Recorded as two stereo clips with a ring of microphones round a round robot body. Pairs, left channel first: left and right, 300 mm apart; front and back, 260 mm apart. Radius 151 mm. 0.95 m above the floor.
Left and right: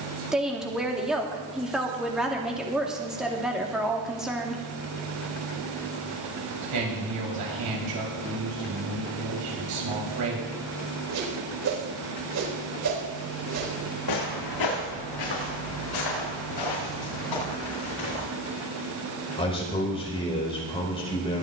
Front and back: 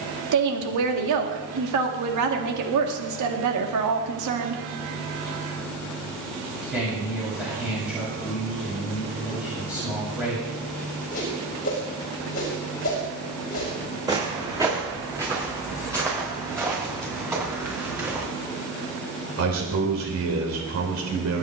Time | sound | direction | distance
0.3 | a woman speaking | straight behind | 2.0 m
6.6 | a man speaking | 95° right | 7 m
11.1 | a whoosh | 65° right | 4.5 m
14.1 | footsteps | 105° left | 5 m
19.4 | a man speaking | 160° left | 4 m